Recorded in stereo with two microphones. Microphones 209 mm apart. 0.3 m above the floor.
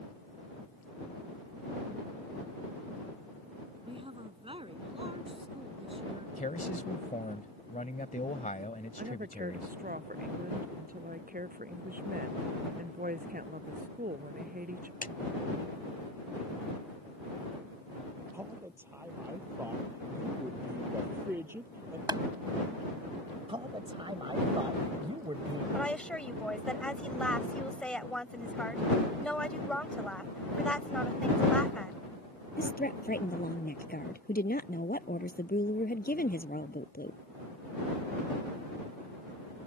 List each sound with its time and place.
3.9 s a woman speaking: 30° right (ahead or behind)
6.4 s a man speaking: 40° left (ahead or behind)
9.0 s a woman speaking: 45° right (ahead or behind)
15.0 s a clap: 45° left (ahead or behind)
18.3 s a man speaking: 10° right (ahead or behind)
22.1 s tapping: 20° right (ahead or behind)
23.5 s a man speaking: 25° right (ahead or behind)
25.7 s a woman speaking: 5° left (ahead or behind)
32.6 s a woman speaking: 50° left (ahead or behind)